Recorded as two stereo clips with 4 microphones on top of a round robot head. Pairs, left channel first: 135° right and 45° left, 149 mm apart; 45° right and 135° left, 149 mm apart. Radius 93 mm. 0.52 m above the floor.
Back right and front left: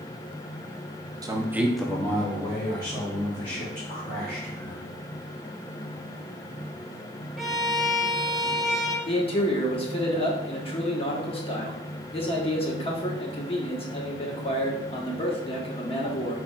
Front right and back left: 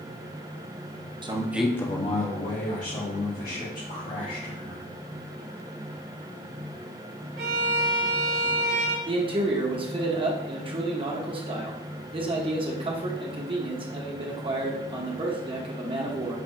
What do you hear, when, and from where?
1.2 s a man speaking: 95° left, 0.8 m; by 4.9 s 75° right, 3.5 m
7.4 s a violin: 135° left, 0.9 m
9.1 s a man speaking: 175° right, 1.1 m